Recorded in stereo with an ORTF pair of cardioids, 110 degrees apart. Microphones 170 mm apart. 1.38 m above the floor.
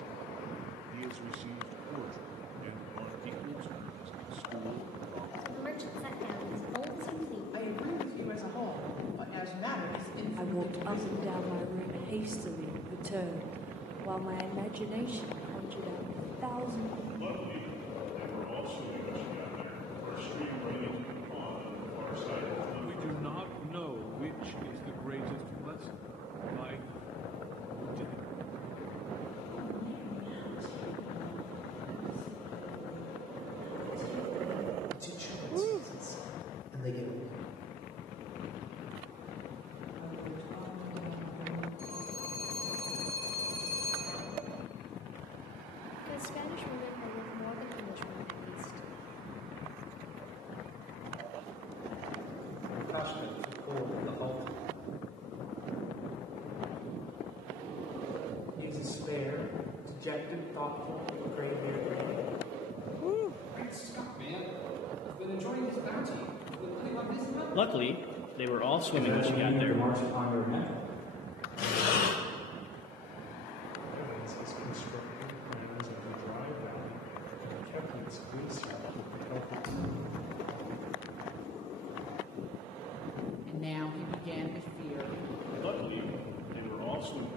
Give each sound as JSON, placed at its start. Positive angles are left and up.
{"t": 0.9, "sound": "a man speaking", "azimuth_deg": -40, "distance_m": 0.5}
{"t": 5.4, "sound": "a woman speaking", "azimuth_deg": 5, "distance_m": 1.4}
{"t": 7.5, "sound": "a woman speaking", "azimuth_deg": 25, "distance_m": 1.5}
{"t": 10.4, "sound": "a woman speaking", "azimuth_deg": -10, "distance_m": 0.7}
{"t": 17.2, "sound": "a man speaking", "azimuth_deg": 55, "distance_m": 3.5}
{"t": 22.8, "sound": "a man speaking", "azimuth_deg": -10, "distance_m": 0.6}
{"t": 29.5, "sound": "a woman speaking", "azimuth_deg": 30, "distance_m": 2.5}
{"t": 34.9, "sound": "a man speaking", "azimuth_deg": 20, "distance_m": 3.0}
{"t": 40.0, "sound": "a woman speaking", "azimuth_deg": 55, "distance_m": 1.8}
{"t": 41.8, "sound": "a phone ringing", "azimuth_deg": 50, "distance_m": 2.5}
{"t": 46.0, "sound": "a woman speaking", "azimuth_deg": 55, "distance_m": 0.7}
{"t": 52.7, "sound": "a man speaking", "azimuth_deg": 15, "distance_m": 1.7}
{"t": 58.6, "sound": "a woman speaking", "azimuth_deg": 20, "distance_m": 1.7}
{"t": 63.5, "sound": "a man speaking", "azimuth_deg": 40, "distance_m": 3.5}
{"t": 67.5, "sound": "a man speaking", "azimuth_deg": 45, "distance_m": 0.5}
{"t": 68.9, "sound": "a man speaking", "azimuth_deg": 55, "distance_m": 3.0}
{"t": 71.6, "sound": "breathing", "azimuth_deg": 60, "distance_m": 0.8}
{"t": 73.9, "sound": "a man speaking", "azimuth_deg": 50, "distance_m": 1.4}
{"t": 79.7, "sound": "a thud", "azimuth_deg": 65, "distance_m": 3.5}
{"t": 83.5, "sound": "a woman speaking", "azimuth_deg": 0, "distance_m": 1.1}
{"t": 85.6, "sound": "a man speaking", "azimuth_deg": 30, "distance_m": 1.3}